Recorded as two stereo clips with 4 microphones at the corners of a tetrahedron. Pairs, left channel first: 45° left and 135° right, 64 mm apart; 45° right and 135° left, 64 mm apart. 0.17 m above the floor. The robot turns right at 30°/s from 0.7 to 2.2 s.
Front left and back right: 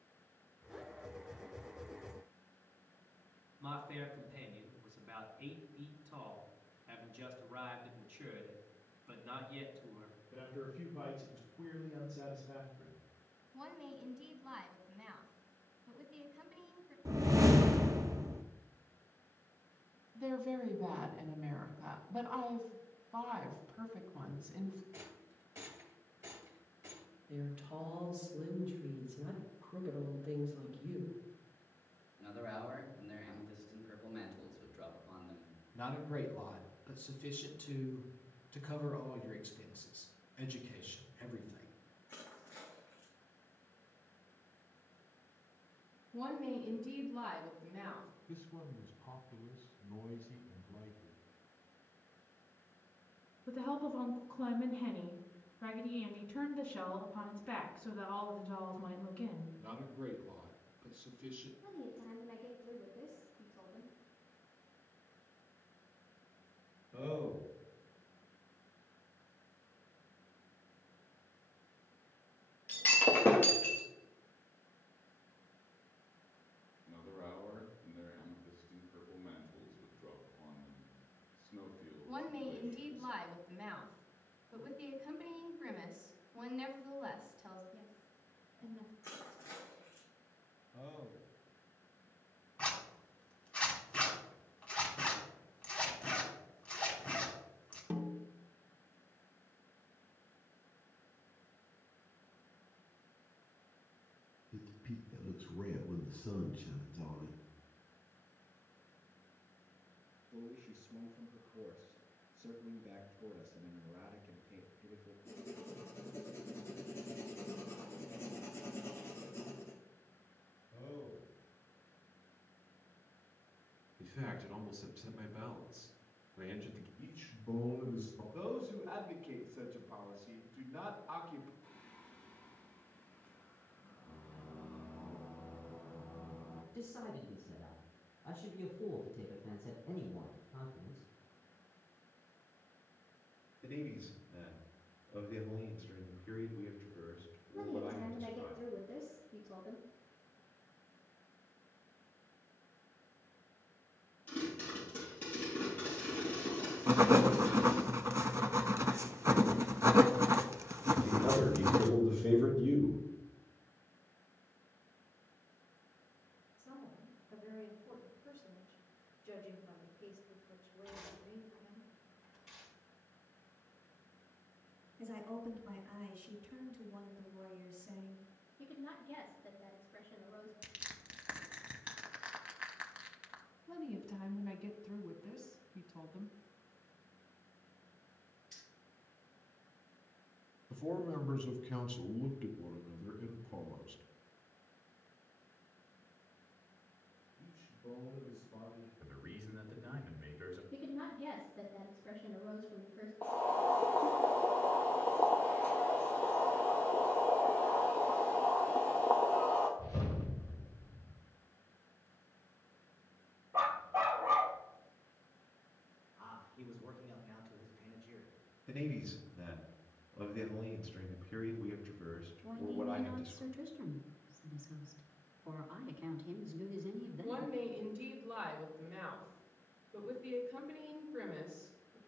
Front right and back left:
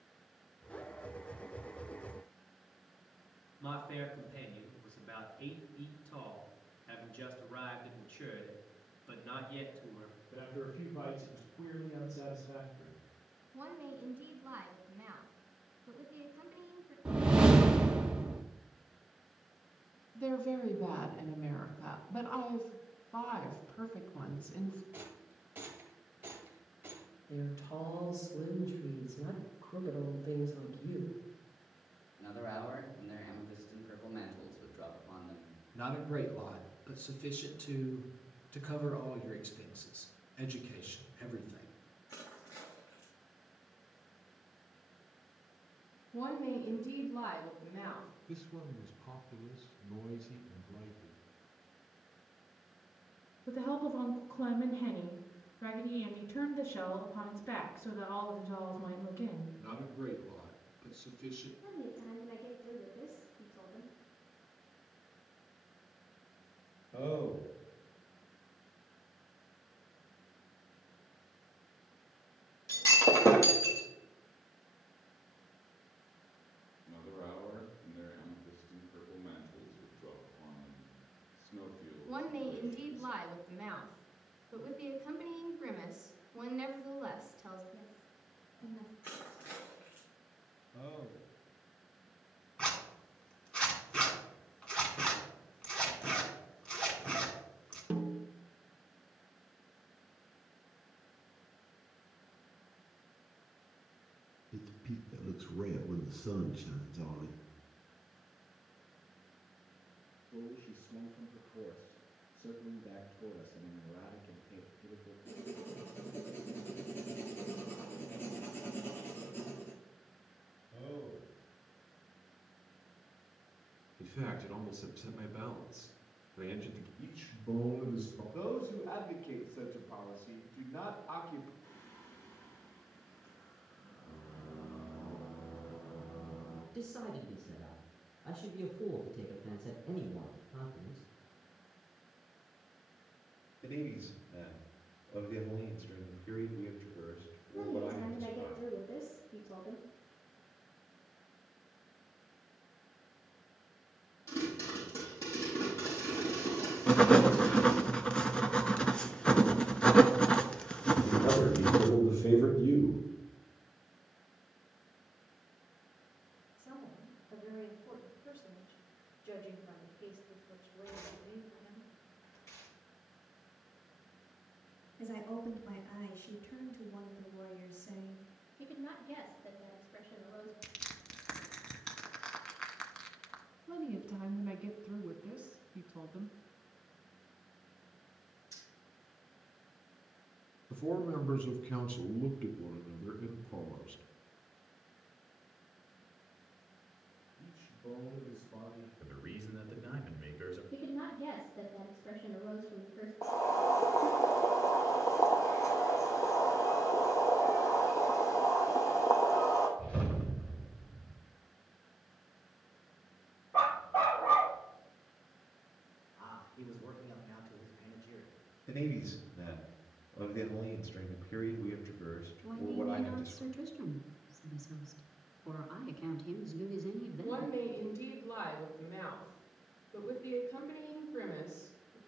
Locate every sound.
3.6 s a man speaking: 100° right, 1.9 m
10.3 s a man speaking: 30° right, 3 m
13.5 s a woman speaking: 165° left, 1.5 m
17.1 s a whoosh: 150° right, 0.7 m
20.1 s a woman speaking: 85° right, 1.3 m
24.9 s a rattle: 170° right, 1.4 m
27.3 s a woman speaking: 70° right, 3 m
32.2 s a man speaking: 40° right, 3.5 m
35.7 s a man speaking: 5° left, 1.6 m
42.1 s crushing: 10° right, 3 m
46.1 s a woman speaking: 40° right, 3.5 m
48.3 s a man speaking: 30° left, 1.1 m
53.5 s a woman speaking: 20° right, 1.8 m
59.6 s a man speaking: 115° right, 1.8 m
61.6 s a woman speaking: 15° right, 2 m
66.9 s a man speaking: 85° right, 2.5 m
72.7 s breaking glass: 10° right, 1.6 m
76.9 s a man speaking: 15° right, 3 m
82.1 s a woman speaking: 160° right, 1.4 m
87.7 s a woman speaking: 70° right, 2.5 m
89.0 s crushing: 5° left, 3.5 m
90.7 s a man speaking: 35° right, 1.0 m
92.6 s a zipper: 5° left, 1.6 m
97.9 s a snare drum: 170° right, 0.9 m
104.5 s a man speaking: 40° left, 1.2 m
110.3 s a man speaking: 95° right, 3 m
115.2 s writing: 5° left, 1.7 m
120.7 s a man speaking: 20° left, 3.5 m
124.0 s a man speaking: 160° right, 1.1 m
127.0 s a man speaking: 30° left, 2 m
128.3 s a man speaking: 85° right, 3.5 m
131.6 s singing: 15° right, 1.2 m
136.7 s a man speaking: 30° left, 1.3 m
143.6 s a man speaking: 10° right, 3 m
147.5 s a woman speaking: 30° right, 2.5 m
154.3 s a pop: 15° right, 4 m
156.9 s writing: 115° right, 0.5 m
160.9 s a man speaking: 40° right, 3 m
166.6 s a woman speaking: 5° right, 4 m
170.8 s tearing paper: 50° right, 3 m
175.0 s a woman speaking: 90° right, 3 m
178.6 s a woman speaking: 5° right, 3 m
180.6 s crushing: 100° right, 0.7 m
183.7 s a woman speaking: 110° left, 1.4 m
188.5 s keys jangling: 40° right, 3 m
190.7 s a man speaking: 5° right, 1.0 m
197.4 s a man speaking: 10° left, 4 m
199.0 s a man speaking: 135° right, 1.8 m
200.7 s a woman speaking: 25° right, 2.5 m
203.2 s boiling: 15° right, 1.4 m
209.8 s a whoosh: 25° left, 2 m
213.5 s a dog barking: 100° right, 1.7 m
216.2 s a man speaking: 35° right, 3.5 m
218.7 s a man speaking: 30° right, 1.9 m
222.4 s a woman speaking: 125° right, 1.5 m
227.2 s a woman speaking: 70° right, 3.5 m